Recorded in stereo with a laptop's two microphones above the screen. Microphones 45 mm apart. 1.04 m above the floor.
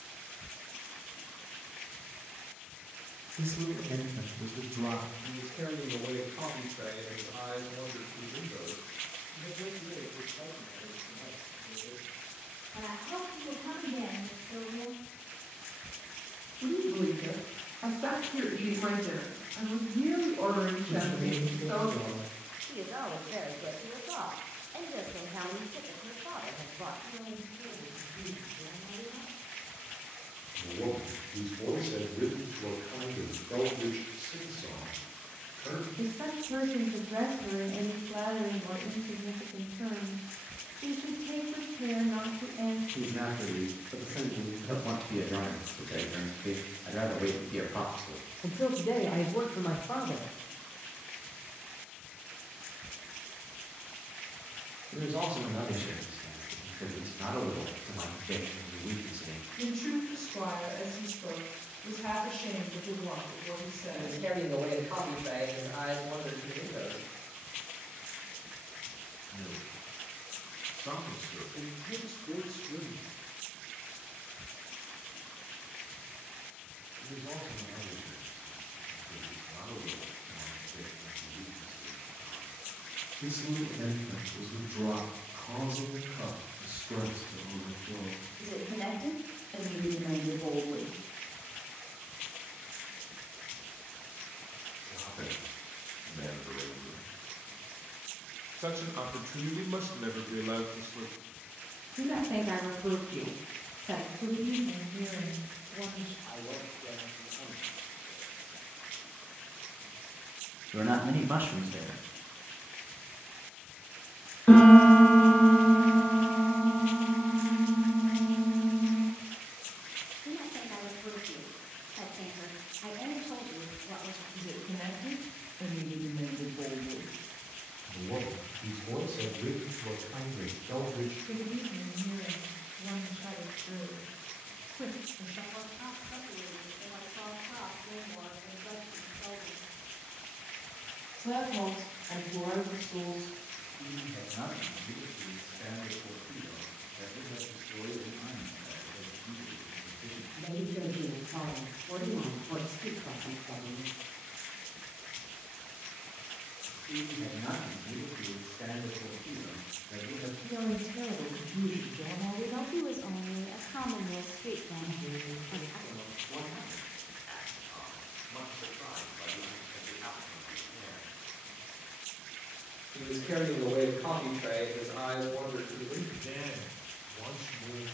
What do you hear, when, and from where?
3.4 s a man speaking: 60° right (ahead or behind), 0.8 m
5.2 s a man speaking: 80° right, 1.5 m
9.3 s a man speaking: 25° left (ahead or behind), 1.2 m
12.7 s a woman speaking: 85° right, 1.6 m
16.6 s a woman speaking: 25° right (ahead or behind), 1.8 m
20.9 s a man speaking: 25° right (ahead or behind), 1.6 m
22.7 s a woman speaking: 55° right (ahead or behind), 0.6 m
27.0 s a woman speaking: 25° right (ahead or behind), 1.6 m
30.5 s a man speaking: 5° right (ahead or behind), 2 m
36.0 s a woman speaking: 65° right (ahead or behind), 1.0 m
42.9 s a man speaking: 30° right (ahead or behind), 0.7 m
44.6 s a man speaking: 5° left (ahead or behind), 1.7 m
48.4 s a man speaking: 55° left (ahead or behind), 0.5 m
54.9 s a man speaking: 35° right (ahead or behind), 0.8 m
59.6 s a woman speaking: 5° left (ahead or behind), 1.6 m
63.9 s a man speaking: 50° right (ahead or behind), 2 m
69.3 s a man speaking: 20° left (ahead or behind), 1.7 m
71.5 s a man speaking: 5° left (ahead or behind), 2.0 m
77.0 s a man speaking: 70° right (ahead or behind), 1.5 m
83.2 s a man speaking: 50° right (ahead or behind), 1.3 m
88.4 s a woman speaking: 20° left (ahead or behind), 1.3 m
94.8 s a man speaking: centre (ahead or behind), 1.2 m
98.6 s a man speaking: 75° right (ahead or behind), 0.7 m
102.0 s a woman speaking: 50° right (ahead or behind), 0.7 m
104.2 s a woman speaking: 45° right (ahead or behind), 0.9 m
106.2 s a man speaking: 15° left (ahead or behind), 0.9 m
110.7 s a man speaking: 45° right (ahead or behind), 0.5 m
114.5 s a piano: 35° left (ahead or behind), 1.2 m
120.2 s a woman speaking: 10° left (ahead or behind), 0.8 m
124.3 s a woman speaking: 5° right (ahead or behind), 0.6 m
127.9 s a man speaking: 70° right (ahead or behind), 1.8 m
131.2 s a woman speaking: 25° right (ahead or behind), 0.7 m
135.5 s a woman speaking: 45° right (ahead or behind), 1.9 m
141.2 s a woman speaking: 25° left (ahead or behind), 1.2 m
143.6 s a man speaking: 30° right (ahead or behind), 1.7 m
150.3 s a woman speaking: 15° right (ahead or behind), 1.2 m
156.7 s a man speaking: 5° left (ahead or behind), 1.4 m
160.4 s a woman speaking: 10° right (ahead or behind), 0.8 m
162.7 s a woman speaking: 55° left (ahead or behind), 0.5 m
164.8 s a man speaking: 15° left (ahead or behind), 0.9 m
166.3 s a man speaking: 10° left (ahead or behind), 1.5 m
172.9 s a man speaking: 10° right (ahead or behind), 1.3 m
176.2 s a man speaking: 15° right (ahead or behind), 0.5 m